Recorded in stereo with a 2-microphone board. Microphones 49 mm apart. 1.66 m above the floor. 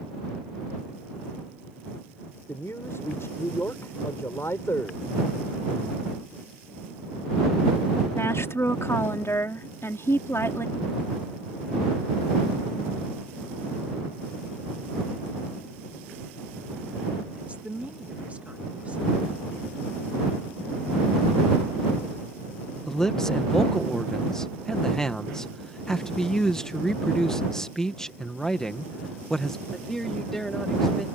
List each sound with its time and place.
2.5 s a man speaking: 60° left (ahead or behind)
8.2 s a woman speaking: 65° left (ahead or behind)
17.3 s a woman speaking: 30° right (ahead or behind)
22.9 s a man speaking: 10° left (ahead or behind)
29.7 s a woman speaking: 10° left (ahead or behind)